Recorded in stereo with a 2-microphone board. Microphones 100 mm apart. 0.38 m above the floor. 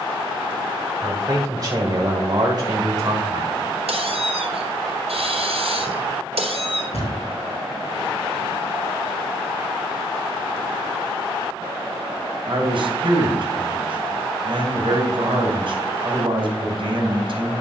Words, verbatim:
A fatal chain around large Indu continent. I was curious, one of the very large, otherwise organic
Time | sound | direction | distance
1.0 | a man speaking | 35° right (ahead or behind) | 1.4 m
3.9 | a squeak | 85° right | 2.5 m
6.9 | a thud | 80° left | 5 m
12.5 | a man speaking | 60° right (ahead or behind) | 2.5 m